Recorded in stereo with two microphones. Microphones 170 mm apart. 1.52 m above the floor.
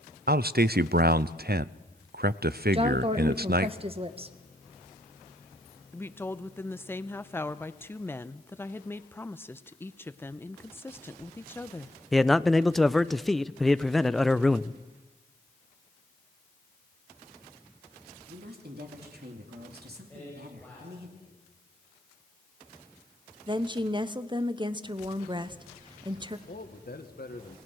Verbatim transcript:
Out of Stacy Brown's tent crept a figure in its night. His lips. To be told within the same half hour by two men that I had made promises to each of them inconsistent with each other. He had not been able to avert defeat, but he had prevented utter ruin. We must endeavor to train the girls to something better. Then she nestled them against her warm breast and took. Oh, but that is better than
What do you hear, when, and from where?
0.3 s a man speaking: 65° right (ahead or behind), 0.6 m
2.7 s a woman speaking: 35° right (ahead or behind), 1.3 m
5.9 s a woman speaking: 15° left (ahead or behind), 0.8 m
12.1 s a man speaking: centre (ahead or behind), 0.6 m
18.3 s a woman speaking: 70° right (ahead or behind), 2.5 m
20.1 s a man speaking: 10° left (ahead or behind), 7.5 m
23.5 s a woman speaking: 25° right (ahead or behind), 0.9 m
26.5 s a man speaking: 65° left (ahead or behind), 1.9 m